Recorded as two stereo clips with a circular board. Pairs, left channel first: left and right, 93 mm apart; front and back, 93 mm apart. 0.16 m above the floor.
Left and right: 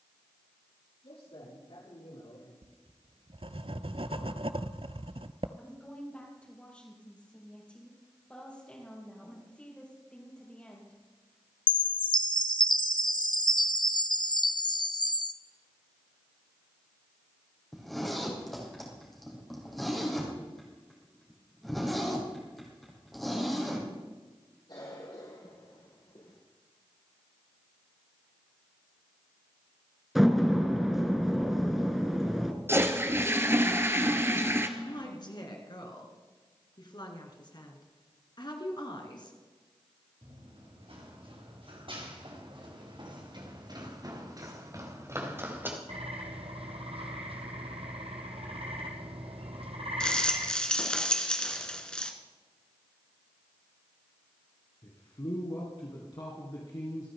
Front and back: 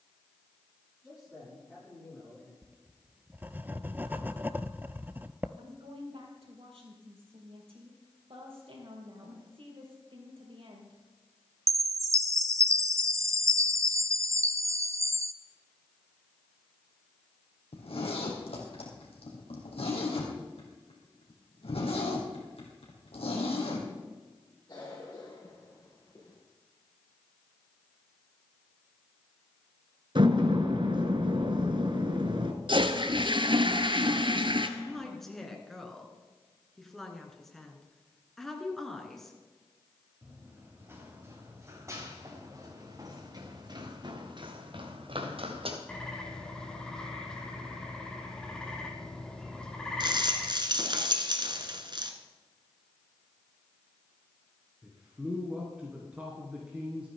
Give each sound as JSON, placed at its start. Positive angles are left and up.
{"t": 1.0, "sound": "a man speaking", "azimuth_deg": 85, "distance_m": 7.5}
{"t": 2.6, "sound": "writing", "azimuth_deg": -110, "distance_m": 0.5}
{"t": 5.6, "sound": "a woman speaking", "azimuth_deg": 165, "distance_m": 4.5}
{"t": 11.7, "sound": "a chime", "azimuth_deg": 125, "distance_m": 0.6}
{"t": 17.7, "sound": "a zipper", "azimuth_deg": 0, "distance_m": 3.5}
{"t": 24.7, "sound": "a cough", "azimuth_deg": 50, "distance_m": 5.5}
{"t": 30.1, "sound": "a door slam", "azimuth_deg": 180, "distance_m": 1.5}
{"t": 32.7, "sound": "a toilet flushing", "azimuth_deg": -155, "distance_m": 1.0}
{"t": 34.8, "sound": "a woman speaking", "azimuth_deg": 85, "distance_m": 2.5}
{"t": 40.2, "sound": "running footsteps", "azimuth_deg": -110, "distance_m": 4.5}
{"t": 45.9, "sound": "a bird", "azimuth_deg": -80, "distance_m": 1.8}
{"t": 50.0, "sound": "a rattle", "azimuth_deg": 165, "distance_m": 1.3}
{"t": 54.8, "sound": "a man speaking", "azimuth_deg": 110, "distance_m": 3.0}